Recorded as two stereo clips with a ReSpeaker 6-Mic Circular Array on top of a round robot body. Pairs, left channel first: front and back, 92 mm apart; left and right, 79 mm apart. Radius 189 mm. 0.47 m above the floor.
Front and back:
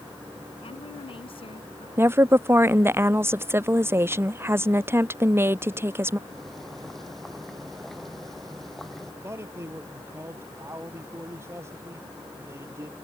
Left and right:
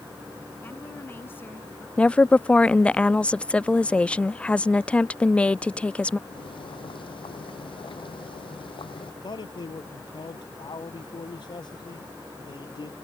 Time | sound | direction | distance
0.6 | a woman speaking | 25° left | ?
2.0 | a woman speaking | 150° left | ?
6.3 | boiling | 90° left | ?
9.2 | a man speaking | 120° left | ?